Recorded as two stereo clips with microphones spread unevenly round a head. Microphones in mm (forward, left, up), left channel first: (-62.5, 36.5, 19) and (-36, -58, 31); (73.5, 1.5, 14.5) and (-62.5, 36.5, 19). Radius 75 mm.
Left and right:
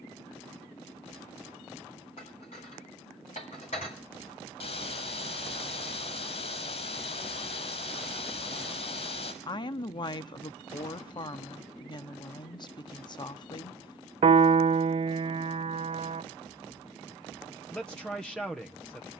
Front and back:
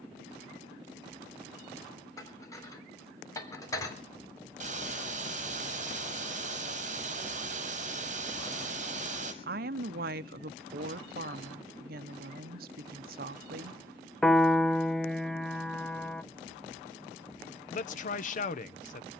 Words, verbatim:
I am the wife of a poor farmer, began the woman, speaking softly. Let's try shouting, said the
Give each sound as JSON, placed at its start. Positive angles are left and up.
{"t": 2.2, "sound": "dishes clattering", "azimuth_deg": 55, "distance_m": 3.5}
{"t": 4.6, "sound": "a hiss", "azimuth_deg": 130, "distance_m": 5.5}
{"t": 9.4, "sound": "a woman speaking", "azimuth_deg": 150, "distance_m": 0.8}
{"t": 14.2, "sound": "a piano", "azimuth_deg": -100, "distance_m": 0.5}
{"t": 17.7, "sound": "a man speaking", "azimuth_deg": 20, "distance_m": 1.1}